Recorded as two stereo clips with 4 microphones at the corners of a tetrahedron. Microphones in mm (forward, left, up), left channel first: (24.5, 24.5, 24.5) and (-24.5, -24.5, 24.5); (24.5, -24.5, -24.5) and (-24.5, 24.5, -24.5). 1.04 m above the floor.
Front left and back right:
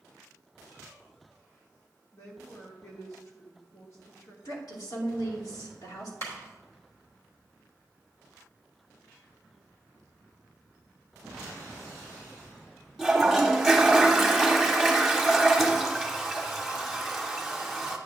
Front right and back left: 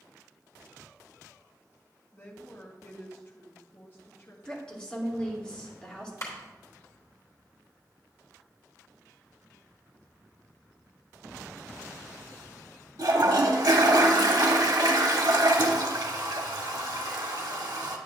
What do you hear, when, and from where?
2.1 s a woman speaking: 5° left, 1.5 m
4.5 s a woman speaking: 30° left, 2.5 m
6.2 s a clap: straight ahead, 3 m
13.0 s a toilet flushing: 140° left, 1.2 m